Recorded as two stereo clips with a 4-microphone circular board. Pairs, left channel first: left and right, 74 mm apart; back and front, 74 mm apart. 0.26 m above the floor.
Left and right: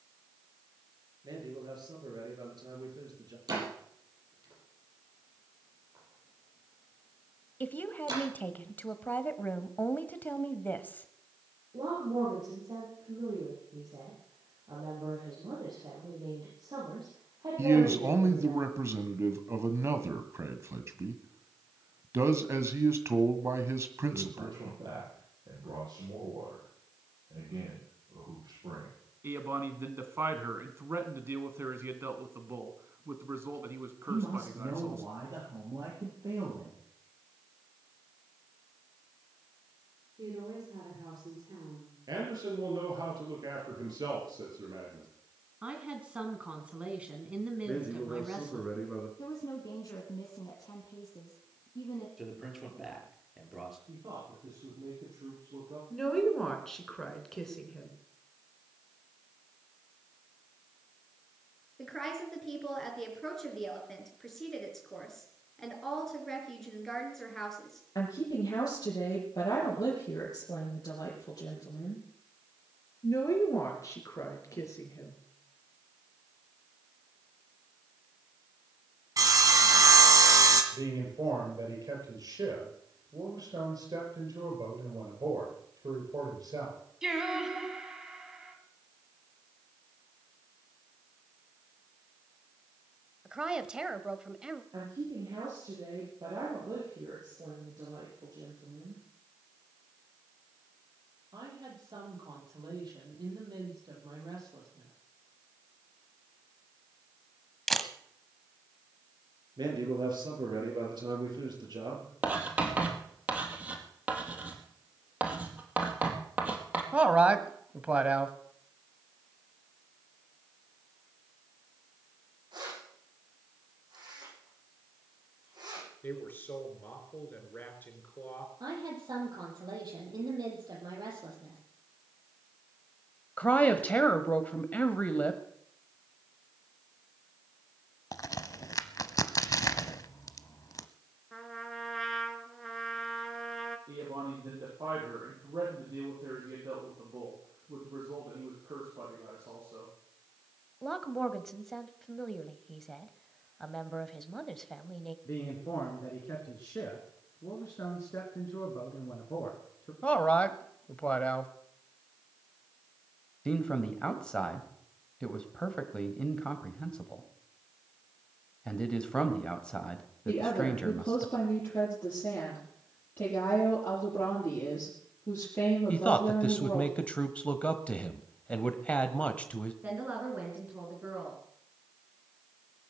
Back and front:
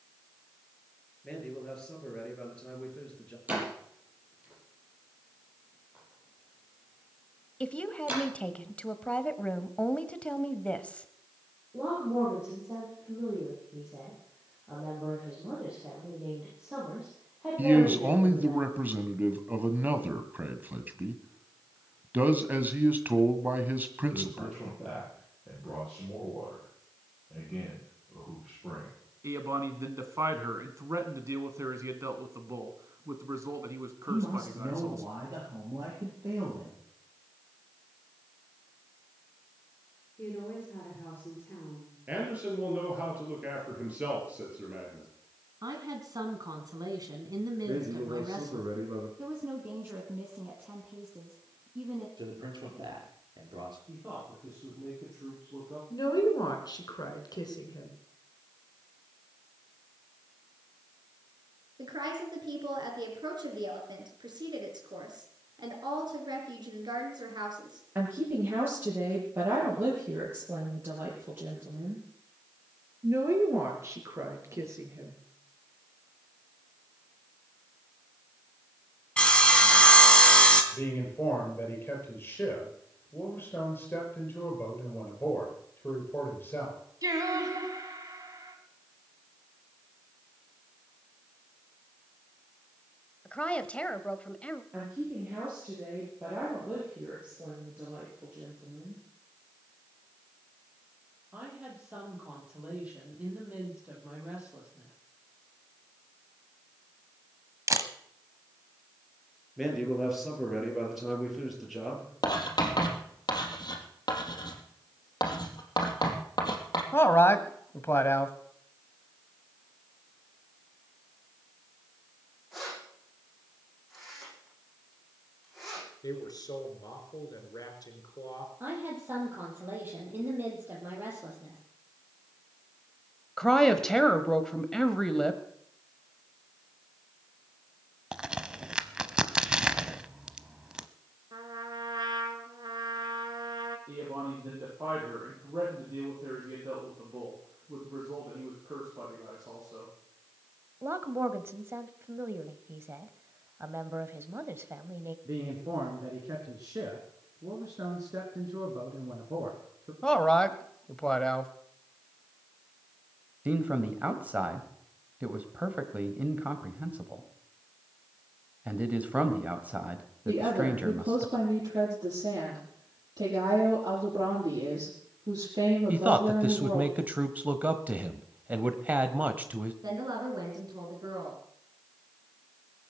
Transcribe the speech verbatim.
Mandy will have supper ready by the time we finish the job. If you had me taken to a private room only to tell me this. Locke Morganson sounded familiar, he said. A member of his mother's family named Summers had He is only the representative of another, cried Fletcherby. Does as he is told by his principal. The went back and brought some more water. And again, a hoop spring. Eabani then defied her and threatened to deal with her as he had dealt with the bull, with the result that he was cursed by the guys. You must know why the homelight had failed him. He had always had a house in town. Anderson will know how to look after himself, said Sir Magnus. I've had some consolation in the midst of my wrestling. Ready by the... There was no danger of missing at ten paces, even if... The prince went back and brought... He thought that this would make the troops look up. No, you aren't, she cried, kissing him. The cries of the people at the approach of the elephant preceded its course, and all took refuge in gardens or houses. I'm keeping house today, but I don't live here, exclaimed the delightful gentleman. No, you aren't, she cried, kissing him. Being informed that he kept his ship, Wolverstone stepped into a boat and went aboard to report himself. A cry of terror broke from every... I'm keeping house today, but I don't live here, exclaimed the delightful gentleman. I had some consolation in the midst of my restlessness. Mandy will have supper ready by the time we finish the job. All right, replied Alf. They were so muffled and wrapped in cloth. I had some consolation in the midst of my restlessness. Cry of terror broke from every lip. Eabani then defied her and threatened to deal with her as he had dealt with the bull, with the result that he was cursed by the goddess also. Locke Morganson sounded familiarly, he said. A member of his mother's family named... Being informed that he kept his ship, Wolverstone stepped into a boat and went aboard. To... All right, replied Alf. Seen from the outside, it was perfectly incomprehensible. And it is from the outside that the, the stranger other, who must... close by me treads the sand. Tegaio Aldobrandi is, whose fame... He thought that this would make the troops look up to him, and would add much to his... Then the lover went and told the girl.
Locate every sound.
1.2 s a man speaking: 100° right, 6 m; by 3.4 s 110° right, 5 m
3.5 s a door slam: 70° right, 6.5 m
7.6 s a woman speaking: 125° left, 1.2 m
11.7 s a woman speaking: 75° right, 8 m
17.6 s a man speaking: 55° right, 1.7 m
24.1 s a man speaking: 90° right, 9.5 m
29.2 s a man speaking: 40° right, 2 m
34.1 s a man speaking: 55° right, 6.5 m
40.2 s a woman speaking: 115° right, 5.5 m
42.1 s a man speaking: 70° right, 5 m
45.6 s a woman speaking: 20° right, 2.5 m
47.6 s a man speaking: straight ahead, 2.5 m
49.2 s a woman speaking: 60° left, 2.5 m
52.2 s a man speaking: 5° right, 5.5 m
53.9 s a man speaking: 65° right, 10 m
55.9 s a woman speaking: 175° left, 3.5 m
61.8 s a woman speaking: 5° left, 4.5 m
68.0 s a woman speaking: 55° left, 5 m
73.0 s a woman speaking: 45° left, 4.5 m
79.2 s sawing: 110° right, 2 m
80.7 s a man speaking: 115° right, 6 m
87.0 s singing: 10° right, 2 m
93.2 s a woman speaking: 150° right, 1.0 m
94.7 s a woman speaking: 75° right, 7.5 m
101.3 s a woman speaking: 70° right, 8.5 m
107.7 s a camera shutter: 5° left, 1.2 m
109.6 s a man speaking: 90° right, 6 m
112.2 s writing: 160° right, 3 m
116.9 s a man speaking: 150° right, 1.3 m
122.5 s keys jangling: 90° right, 8.5 m
126.0 s a man speaking: 150° left, 3.5 m
128.6 s a woman speaking: 65° right, 6.5 m
133.4 s a woman speaking: 110° left, 1.0 m
138.1 s a crack: 75° left, 0.7 m
141.3 s a trumpet: 5° left, 1.6 m
143.9 s a man speaking: 60° right, 6.5 m
150.8 s a woman speaking: 10° left, 1.1 m
155.2 s a man speaking: 40° left, 2.5 m
160.0 s a man speaking: 120° left, 1.0 m
163.4 s a man speaking: 35° left, 1.6 m
170.3 s a woman speaking: 30° left, 5.5 m
175.9 s a man speaking: 40° left, 1.0 m
179.8 s a woman speaking: 25° right, 3 m